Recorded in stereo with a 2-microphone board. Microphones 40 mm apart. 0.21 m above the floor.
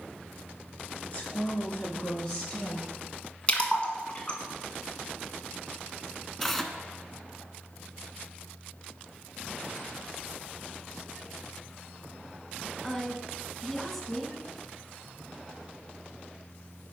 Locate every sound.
1.1 s a woman speaking: 30° left (ahead or behind), 3 m; by 2.9 s 15° left (ahead or behind), 4 m
3.5 s a splash: 30° left (ahead or behind), 1.4 m
6.4 s tearing paper: 5° left (ahead or behind), 0.9 m
12.8 s a woman speaking: 5° left (ahead or behind), 1.6 m